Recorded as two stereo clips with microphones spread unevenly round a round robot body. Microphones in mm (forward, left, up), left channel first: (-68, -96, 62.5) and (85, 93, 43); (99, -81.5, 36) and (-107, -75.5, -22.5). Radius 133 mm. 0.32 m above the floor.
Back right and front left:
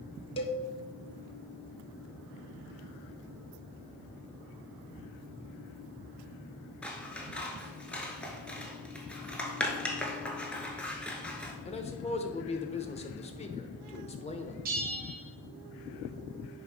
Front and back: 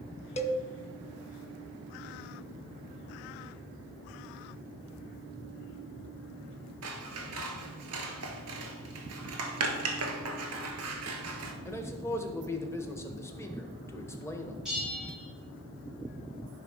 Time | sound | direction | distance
0.4 | a cowbell | 60° right | 0.7 m
6.8 | scissors | 145° left | 0.9 m
11.7 | a man speaking | 100° right | 0.9 m
14.7 | a bell | 100° left | 2.0 m